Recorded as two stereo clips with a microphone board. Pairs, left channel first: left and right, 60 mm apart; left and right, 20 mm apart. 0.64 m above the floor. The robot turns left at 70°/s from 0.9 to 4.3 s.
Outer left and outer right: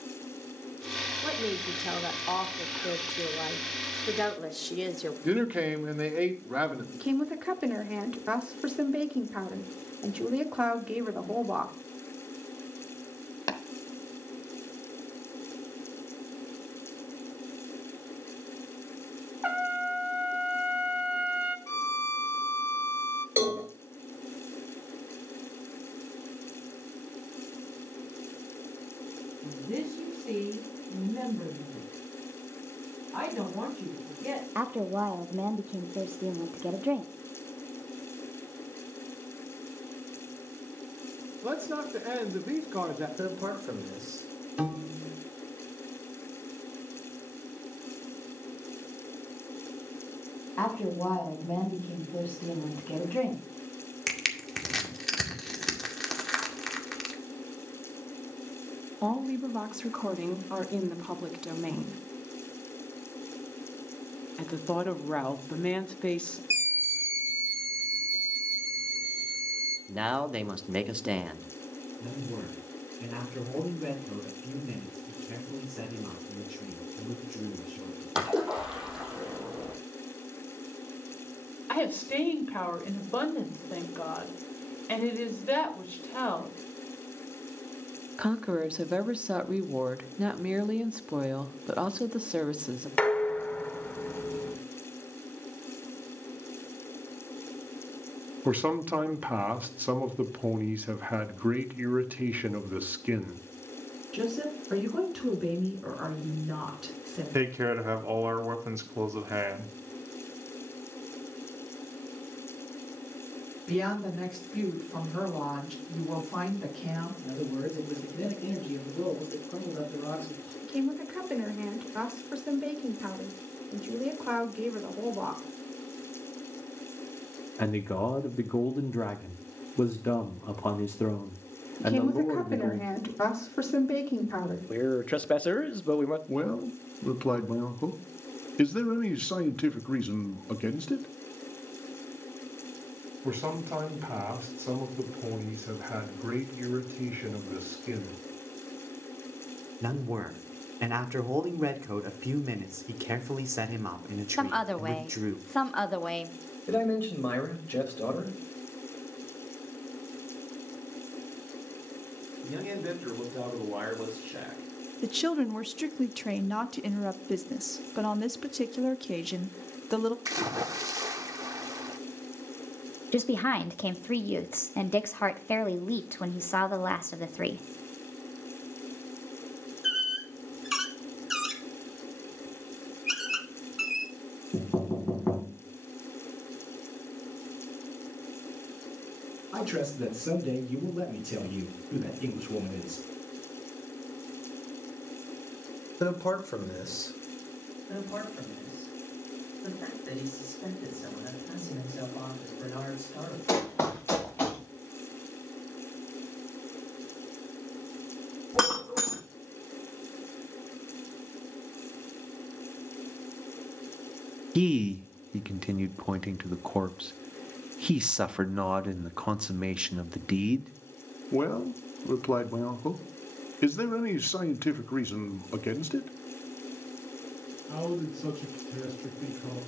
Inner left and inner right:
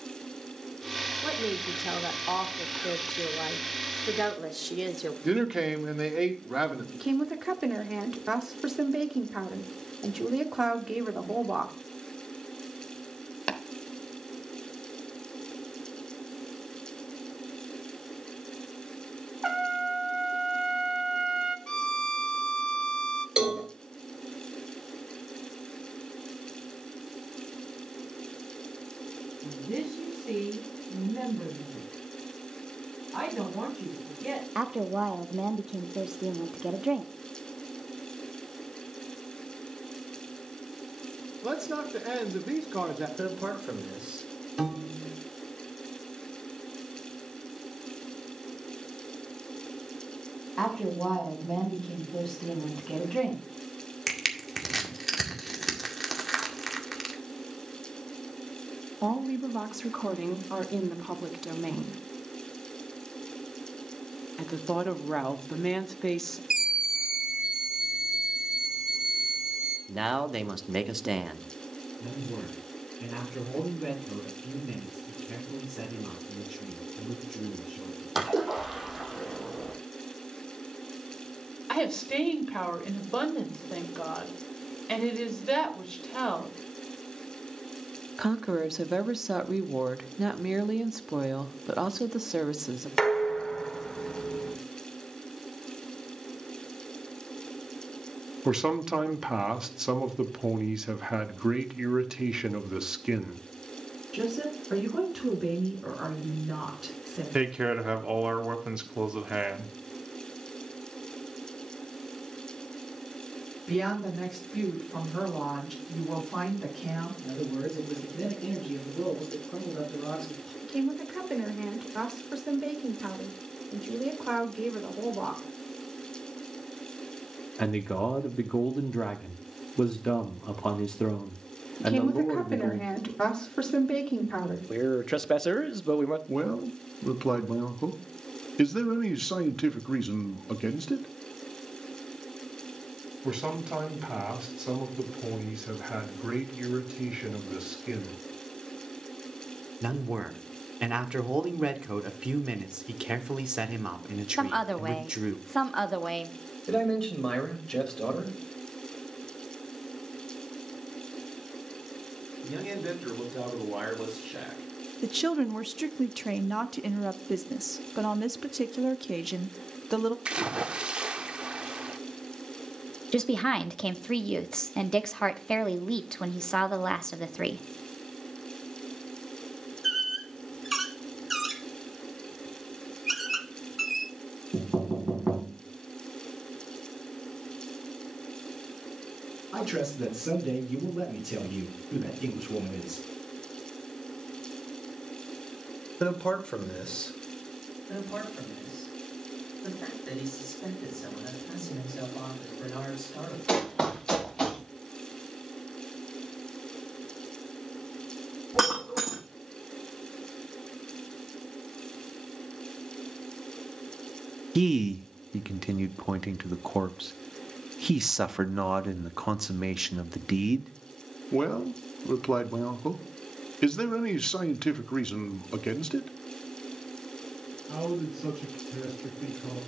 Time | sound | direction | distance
1.2 | a woman speaking | 145° right | 1.3 m
5.2 | a man speaking | 25° right (ahead or behind) | 1.4 m
6.9 | a woman speaking | 20° right (ahead or behind) | 1.4 m
13.5 | tapping | 75° left (ahead or behind) | 0.9 m
19.4 | a trumpet | 20° right (ahead or behind) | 1.2 m
21.7 | a violin | 60° left (ahead or behind) | 0.8 m
23.4 | a cowbell | 40° right (ahead or behind) | 3 m
29.4 | a woman speaking | 10° right (ahead or behind) | 4 m
34.5 | a woman speaking | 35° right (ahead or behind) | 0.6 m
41.4 | a man speaking | 35° right (ahead or behind) | 1.1 m
43.2 | a man speaking | 70° right (ahead or behind) | 2 m
44.6 | a piano | 20° right (ahead or behind) | 1.6 m
50.6 | a woman speaking | 30° left (ahead or behind) | 5.5 m
54.1 | crushing | 5° left (ahead or behind) | 2 m
59.0 | a woman speaking | 15° right (ahead or behind) | 1.0 m
64.4 | a woman speaking | 20° left (ahead or behind) | 0.9 m
66.5 | a scream | 45° right (ahead or behind) | 2 m
69.9 | a man speaking | 20° right (ahead or behind) | 0.8 m
72.0 | a man speaking | 10° right (ahead or behind) | 5.5 m
78.2 | a splash | 15° right (ahead or behind) | 4 m
81.7 | a woman speaking | 35° left (ahead or behind) | 2.5 m
88.2 | a woman speaking | 20° right (ahead or behind) | 0.7 m
93.0 | dishes clattering | 25° left (ahead or behind) | 1.0 m
98.5 | a man speaking | 30° right (ahead or behind) | 0.9 m
104.1 | a woman speaking | 5° right (ahead or behind) | 6.5 m
107.3 | a man speaking | 55° right (ahead or behind) | 1.0 m
113.7 | a woman speaking | 5° left (ahead or behind) | 7 m
117.2 | a man speaking | 30° left (ahead or behind) | 6 m
120.6 | a woman speaking | 15° right (ahead or behind) | 2 m
127.6 | a man speaking | 40° left (ahead or behind) | 0.8 m
131.8 | a woman speaking | 55° left (ahead or behind) | 1.9 m
134.7 | a man speaking | 25° left (ahead or behind) | 0.6 m
136.3 | a man speaking | 20° left (ahead or behind) | 0.7 m
143.2 | a man speaking | 40° right (ahead or behind) | 3.5 m
149.8 | a man speaking | 55° right (ahead or behind) | 1.1 m
154.4 | a woman speaking | 10° left (ahead or behind) | 0.8 m
156.7 | a man speaking | 35° left (ahead or behind) | 3.5 m
162.4 | a man speaking | 30° right (ahead or behind) | 5 m
165.0 | a woman speaking | centre (ahead or behind) | 0.6 m
170.2 | a splash | 75° right (ahead or behind) | 0.7 m
173.1 | a woman speaking | 40° left (ahead or behind) | 0.8 m
179.8 | a squeak | 5° right (ahead or behind) | 1.3 m
184.5 | knocking | 25° left (ahead or behind) | 5.5 m
189.5 | a man speaking | 10° right (ahead or behind) | 6 m
196.0 | a man speaking | 70° left (ahead or behind) | 2.0 m
197.9 | a man speaking | 35° left (ahead or behind) | 6 m
203.5 | running footsteps | 50° left (ahead or behind) | 3.5 m
208.5 | breaking glass | 5° right (ahead or behind) | 8 m
214.6 | a man speaking | 15° right (ahead or behind) | 0.6 m
221.3 | a man speaking | 45° left (ahead or behind) | 0.9 m
227.7 | a man speaking | centre (ahead or behind) | 6.5 m